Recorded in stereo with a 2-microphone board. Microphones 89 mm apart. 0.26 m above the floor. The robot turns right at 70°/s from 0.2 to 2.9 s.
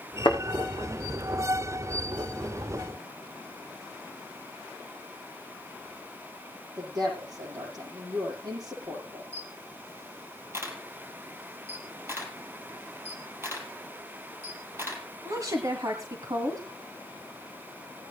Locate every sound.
0.2 s a thud: 65° left (ahead or behind), 5.5 m; by 0.4 s 55° left (ahead or behind), 5.5 m
6.8 s a woman speaking: 50° right (ahead or behind), 9 m
9.3 s a camera shutter: 30° right (ahead or behind), 3.5 m
15.2 s a woman speaking: 40° right (ahead or behind), 2 m